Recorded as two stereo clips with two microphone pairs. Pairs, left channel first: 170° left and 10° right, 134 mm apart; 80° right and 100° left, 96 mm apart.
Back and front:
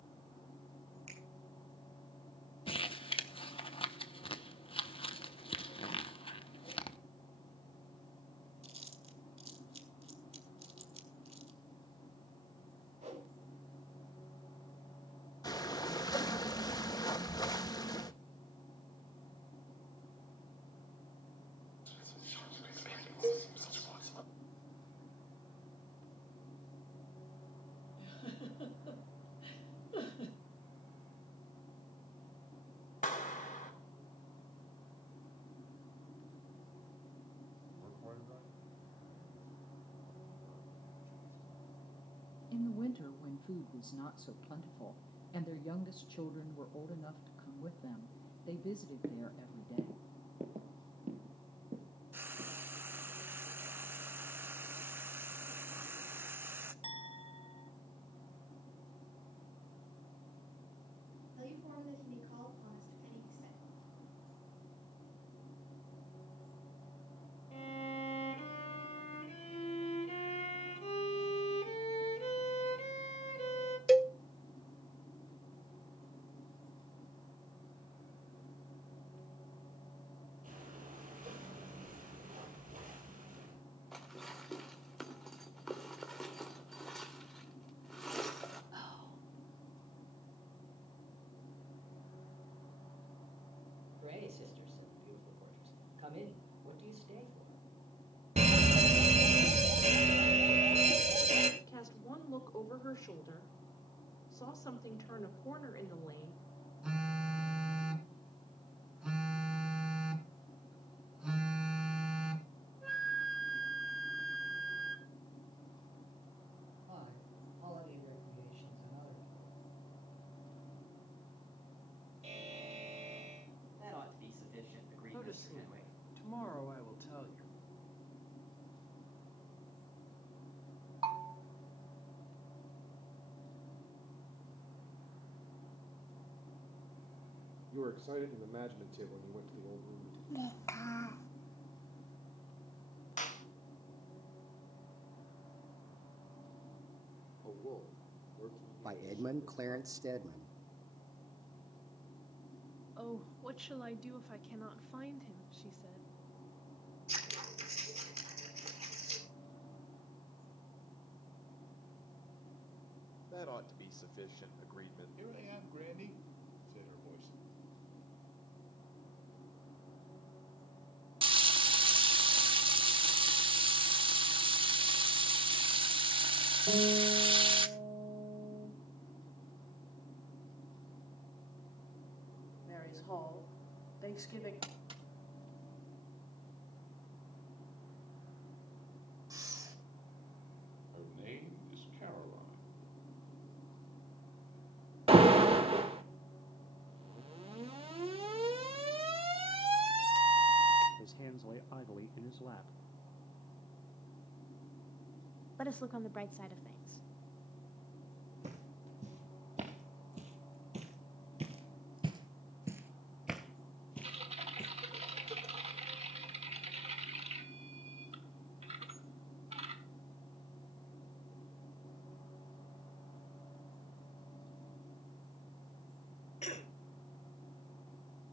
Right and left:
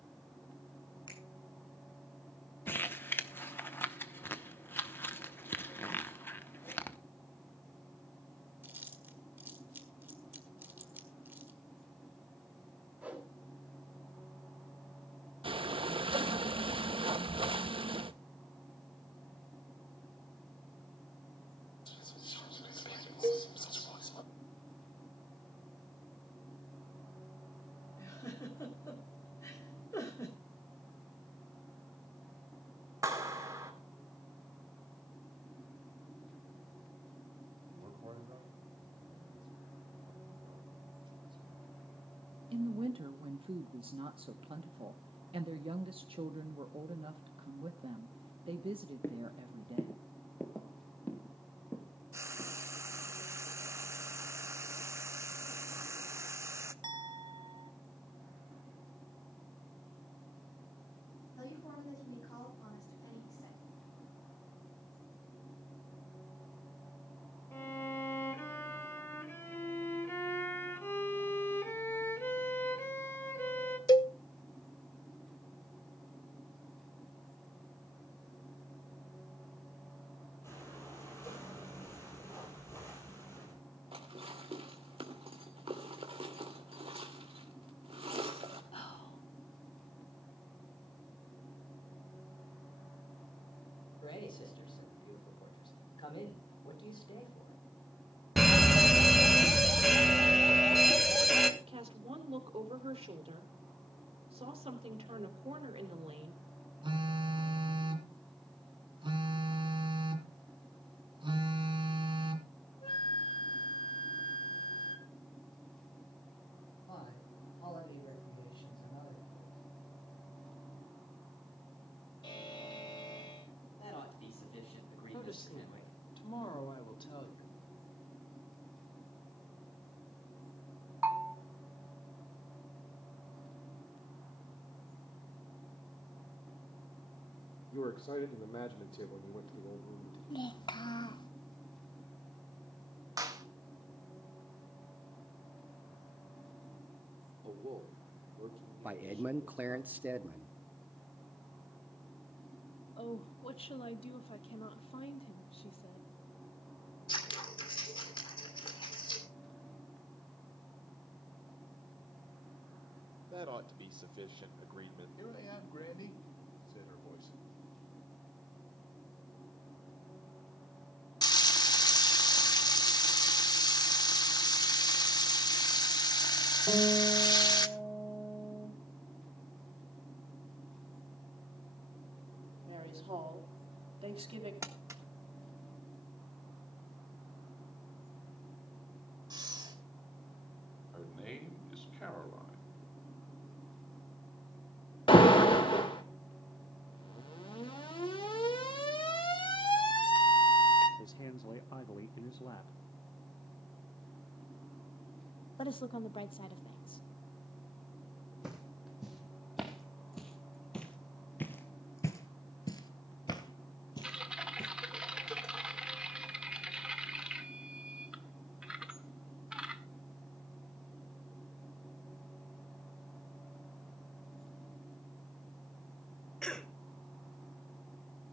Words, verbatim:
In the winter, when food was not so plentiful, and their youngest children were old enough to come with them, they visited there every day. Tell your father that he may call upon us to any extent. Pray, sisters of the beautiful fortress. Come in. What do you stay for? Cast one look over her shoulder, saw something turn a corner in the lane, Hi, holiday recreations and other. That ought to be sufficient, agreed Mister Fenwick. Tomorrow I will tell you. You were excited and imaginative when you went to the old room. Yeah. A Wolf. By Edmund Clarence Stedman. Oh, what shall I do if I cannot find him? She said. That ought to be sufficient, agreed Mister Here I am, Granny, said her voice. Mary's Hall, Thanksgiving. Her name is Caroline. His hands lay idly in his lap. Let us look on the bright side of things.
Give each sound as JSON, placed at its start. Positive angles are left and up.
{"t": 1.1, "sound": "a finger snap", "azimuth_deg": -45, "distance_m": 10.0}
{"t": 2.7, "sound": "crumpling", "azimuth_deg": -150, "distance_m": 0.9}
{"t": 8.6, "sound": "chewing", "azimuth_deg": 30, "distance_m": 1.8}
{"t": 13.0, "sound": "a whoosh", "azimuth_deg": 25, "distance_m": 2.5}
{"t": 15.4, "sound": "breathing", "azimuth_deg": 115, "distance_m": 0.7}
{"t": 21.9, "sound": "whispering", "azimuth_deg": -115, "distance_m": 2.0}
{"t": 23.2, "sound": "a cowbell", "azimuth_deg": 55, "distance_m": 1.5}
{"t": 28.0, "sound": "a giggle", "azimuth_deg": -140, "distance_m": 3.0}
{"t": 33.0, "sound": "a clap", "azimuth_deg": 155, "distance_m": 3.5}
{"t": 37.7, "sound": "a man speaking", "azimuth_deg": 65, "distance_m": 5.0}
{"t": 42.5, "sound": "a woman speaking", "azimuth_deg": 120, "distance_m": 1.0}
{"t": 49.0, "sound": "footsteps", "azimuth_deg": -60, "distance_m": 1.1}
{"t": 52.1, "sound": "frying", "azimuth_deg": 60, "distance_m": 0.6}
{"t": 56.8, "sound": "a clink", "azimuth_deg": 130, "distance_m": 0.8}
{"t": 61.4, "sound": "a woman speaking", "azimuth_deg": -30, "distance_m": 8.5}
{"t": 67.5, "sound": "a violin", "azimuth_deg": -150, "distance_m": 1.9}
{"t": 73.9, "sound": "a cowbell", "azimuth_deg": -105, "distance_m": 0.5}
{"t": 80.4, "sound": "breathing", "azimuth_deg": -20, "distance_m": 7.5}
{"t": 83.9, "sound": "dishes clattering", "azimuth_deg": 85, "distance_m": 2.5}
{"t": 88.7, "sound": "whispering", "azimuth_deg": -70, "distance_m": 9.5}
{"t": 94.0, "sound": "a man speaking", "azimuth_deg": -50, "distance_m": 4.0}
{"t": 98.4, "sound": "a fire alarm", "azimuth_deg": 10, "distance_m": 1.9}
{"t": 101.6, "sound": "a woman speaking", "azimuth_deg": 105, "distance_m": 3.0}
{"t": 106.8, "sound": "a phone buzzing", "azimuth_deg": 75, "distance_m": 2.0}
{"t": 112.8, "sound": "a flute", "azimuth_deg": -100, "distance_m": 1.9}
{"t": 116.9, "sound": "a man speaking", "azimuth_deg": -45, "distance_m": 9.0}
{"t": 122.2, "sound": "a buzzer", "azimuth_deg": -45, "distance_m": 2.5}
{"t": 123.8, "sound": "a man speaking", "azimuth_deg": -85, "distance_m": 7.5}
{"t": 125.1, "sound": "a woman speaking", "azimuth_deg": -115, "distance_m": 2.5}
{"t": 131.0, "sound": "a bell", "azimuth_deg": 35, "distance_m": 1.4}
{"t": 137.7, "sound": "a man speaking", "azimuth_deg": -50, "distance_m": 1.5}
{"t": 140.3, "sound": "a child speaking", "azimuth_deg": -125, "distance_m": 0.6}
{"t": 143.2, "sound": "a clap", "azimuth_deg": 150, "distance_m": 1.5}
{"t": 147.4, "sound": "a man speaking", "azimuth_deg": 110, "distance_m": 2.5}
{"t": 148.8, "sound": "a man speaking", "azimuth_deg": 40, "distance_m": 0.8}
{"t": 153.0, "sound": "a woman speaking", "azimuth_deg": -95, "distance_m": 1.2}
{"t": 157.1, "sound": "scissors", "azimuth_deg": -50, "distance_m": 3.0}
{"t": 163.3, "sound": "a man speaking", "azimuth_deg": 115, "distance_m": 1.3}
{"t": 165.2, "sound": "a man speaking", "azimuth_deg": -40, "distance_m": 2.0}
{"t": 171.2, "sound": "frying", "azimuth_deg": -50, "distance_m": 0.8}
{"t": 176.7, "sound": "a guitar", "azimuth_deg": 20, "distance_m": 3.0}
{"t": 182.7, "sound": "a woman speaking", "azimuth_deg": 105, "distance_m": 3.0}
{"t": 184.6, "sound": "crumpling", "azimuth_deg": 40, "distance_m": 1.5}
{"t": 189.3, "sound": "breathing", "azimuth_deg": 55, "distance_m": 3.0}
{"t": 190.9, "sound": "a man speaking", "azimuth_deg": 5, "distance_m": 3.5}
{"t": 195.1, "sound": "an alarm", "azimuth_deg": -55, "distance_m": 1.6}
{"t": 201.0, "sound": "a man speaking", "azimuth_deg": -130, "distance_m": 0.5}
{"t": 205.6, "sound": "a woman speaking", "azimuth_deg": -110, "distance_m": 0.9}
{"t": 208.4, "sound": "footsteps", "azimuth_deg": 15, "distance_m": 3.5}
{"t": 214.0, "sound": "typing on a keyboard", "azimuth_deg": 20, "distance_m": 1.2}
{"t": 226.4, "sound": "a cough", "azimuth_deg": -165, "distance_m": 1.4}